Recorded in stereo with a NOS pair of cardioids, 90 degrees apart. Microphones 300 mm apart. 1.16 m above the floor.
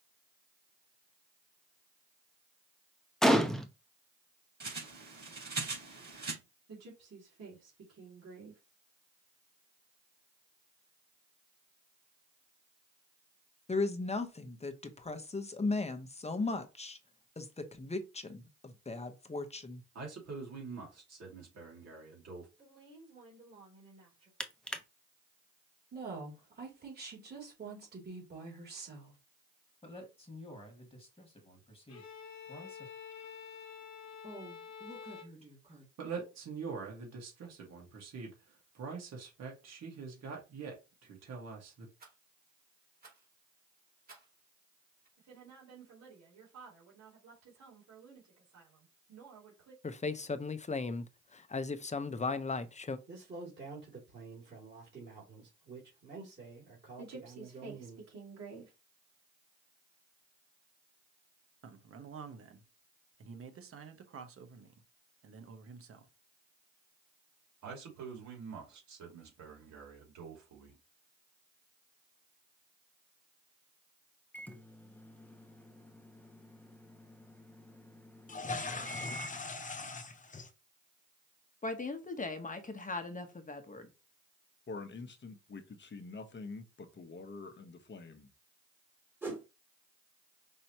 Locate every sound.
3.2 s a gunshot: straight ahead, 0.7 m
4.6 s a bird: 35° right, 3 m
6.7 s a woman speaking: 55° right, 2.5 m
13.7 s a woman speaking: 20° left, 0.9 m
19.9 s a man speaking: 55° right, 2.5 m
22.6 s a woman speaking: 35° right, 3 m
24.4 s crushing: 5° left, 0.6 m
25.9 s a woman speaking: 35° right, 3 m
29.8 s a man speaking: 15° left, 1.7 m
31.9 s a violin: 60° left, 0.9 m
34.2 s a woman speaking: 20° right, 2.5 m
36.0 s a man speaking: 60° right, 1.8 m
42.0 s a rattle: 30° right, 2.5 m
45.2 s a woman speaking: 65° right, 2.5 m
49.8 s a man speaking: 25° left, 0.6 m
53.1 s a man speaking: 35° right, 3 m
57.0 s a woman speaking: 60° right, 2 m
61.6 s a man speaking: 45° right, 1.2 m
67.6 s a man speaking: 65° right, 2.5 m
74.3 s a microwave: 5° left, 0.6 m
78.3 s a toilet flushing: 25° left, 0.7 m
81.6 s a woman speaking: 25° left, 1.2 m
84.7 s a man speaking: 35° left, 1.0 m
89.2 s a whoosh: 5° right, 1.9 m